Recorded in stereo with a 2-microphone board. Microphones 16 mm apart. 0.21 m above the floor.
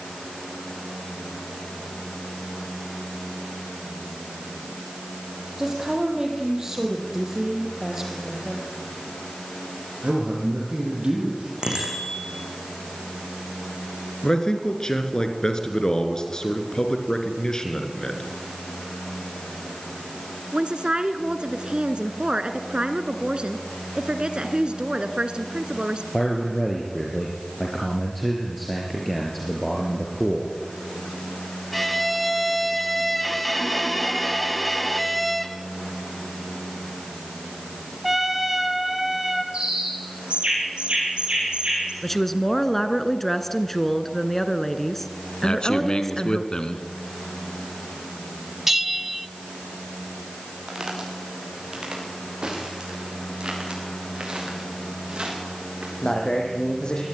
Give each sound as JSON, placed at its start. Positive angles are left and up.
{"t": 5.6, "sound": "a woman speaking", "side_deg": -25, "distance_m": 7.0}
{"t": 10.0, "sound": "a man speaking", "side_deg": -75, "distance_m": 7.0}
{"t": 11.6, "sound": "a bicycle bell", "side_deg": -45, "distance_m": 8.5}
{"t": 14.2, "sound": "a man speaking", "side_deg": 40, "distance_m": 3.5}
{"t": 20.5, "sound": "a woman speaking", "side_deg": -65, "distance_m": 2.0}
{"t": 26.1, "sound": "a man speaking", "side_deg": 0, "distance_m": 4.0}
{"t": 31.7, "sound": "a violin", "side_deg": 0, "distance_m": 1.6}
{"t": 38.0, "sound": "a trumpet", "side_deg": -10, "distance_m": 3.0}
{"t": 39.5, "sound": "a bird", "side_deg": -80, "distance_m": 7.0}
{"t": 42.0, "sound": "a woman speaking", "side_deg": 15, "distance_m": 2.0}
{"t": 45.4, "sound": "a man speaking", "side_deg": 50, "distance_m": 2.0}
{"t": 48.7, "sound": "a bell", "side_deg": -15, "distance_m": 0.7}
{"t": 50.7, "sound": "footsteps", "side_deg": -45, "distance_m": 9.5}
{"t": 56.0, "sound": "a man speaking", "side_deg": 50, "distance_m": 7.5}